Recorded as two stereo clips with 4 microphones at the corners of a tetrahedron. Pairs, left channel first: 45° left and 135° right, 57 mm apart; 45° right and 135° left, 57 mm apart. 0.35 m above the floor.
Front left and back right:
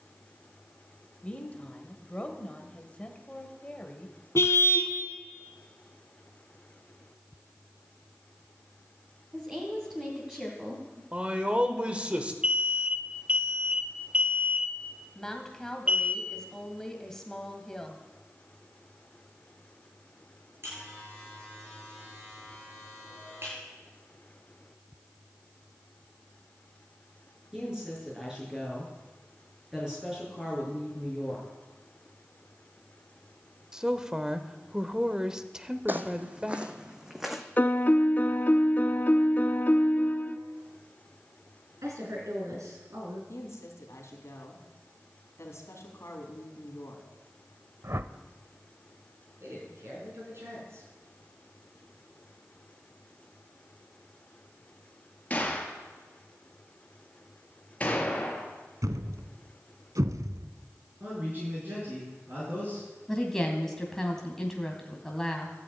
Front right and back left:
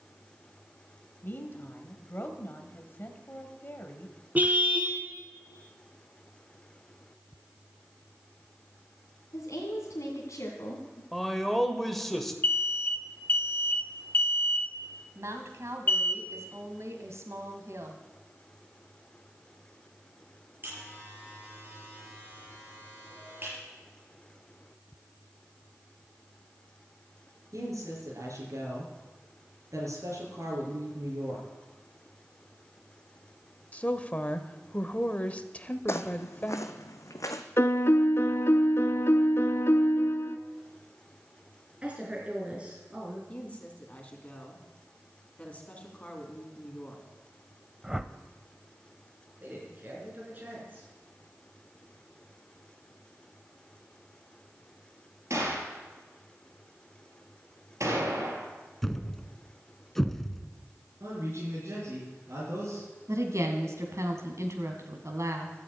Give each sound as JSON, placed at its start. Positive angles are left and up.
{"t": 1.2, "sound": "a woman speaking", "azimuth_deg": -15, "distance_m": 2.0}
{"t": 4.3, "sound": "a car horn", "azimuth_deg": 75, "distance_m": 2.0}
{"t": 9.3, "sound": "a woman speaking", "azimuth_deg": -60, "distance_m": 2.0}
{"t": 11.1, "sound": "a man speaking", "azimuth_deg": -125, "distance_m": 1.4}
{"t": 12.4, "sound": "an alarm", "azimuth_deg": -80, "distance_m": 0.7}
{"t": 15.2, "sound": "a woman speaking", "azimuth_deg": 125, "distance_m": 1.9}
{"t": 20.6, "sound": "a buzzer", "azimuth_deg": -175, "distance_m": 7.5}
{"t": 27.5, "sound": "a woman speaking", "azimuth_deg": 145, "distance_m": 5.0}
{"t": 33.7, "sound": "a woman speaking", "azimuth_deg": -70, "distance_m": 0.9}
{"t": 35.9, "sound": "footsteps", "azimuth_deg": -80, "distance_m": 1.0}
{"t": 37.6, "sound": "a piano", "azimuth_deg": -10, "distance_m": 0.7}
{"t": 41.8, "sound": "a woman speaking", "azimuth_deg": -155, "distance_m": 4.5}
{"t": 43.3, "sound": "a woman speaking", "azimuth_deg": 20, "distance_m": 3.5}
{"t": 47.8, "sound": "a whoosh", "azimuth_deg": -150, "distance_m": 0.6}
{"t": 49.4, "sound": "a man speaking", "azimuth_deg": -170, "distance_m": 5.0}
{"t": 55.3, "sound": "a gunshot", "azimuth_deg": 110, "distance_m": 3.5}
{"t": 58.8, "sound": "a thud", "azimuth_deg": -130, "distance_m": 0.9}
{"t": 61.0, "sound": "a man speaking", "azimuth_deg": 170, "distance_m": 6.0}
{"t": 63.1, "sound": "a woman speaking", "azimuth_deg": 130, "distance_m": 2.0}